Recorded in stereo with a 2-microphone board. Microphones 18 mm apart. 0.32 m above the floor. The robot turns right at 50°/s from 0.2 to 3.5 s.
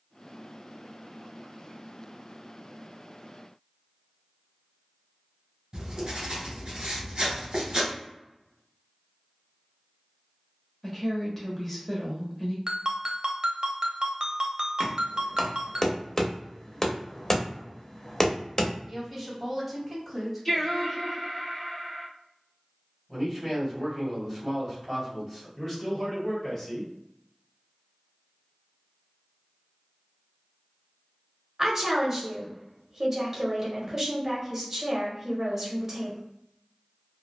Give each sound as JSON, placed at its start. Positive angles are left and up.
{"t": 5.7, "sound": "writing", "side_deg": -55, "distance_m": 1.7}
{"t": 10.8, "sound": "a woman speaking", "side_deg": 20, "distance_m": 0.9}
{"t": 12.7, "sound": "a ringtone", "side_deg": -45, "distance_m": 0.5}
{"t": 14.8, "sound": "knocking", "side_deg": 30, "distance_m": 0.6}
{"t": 18.9, "sound": "a woman speaking", "side_deg": 0, "distance_m": 1.7}
{"t": 20.4, "sound": "singing", "side_deg": 20, "distance_m": 1.2}
{"t": 23.1, "sound": "a man speaking", "side_deg": -10, "distance_m": 1.6}
{"t": 25.6, "sound": "a man speaking", "side_deg": 15, "distance_m": 1.5}
{"t": 31.6, "sound": "a woman speaking", "side_deg": -20, "distance_m": 1.0}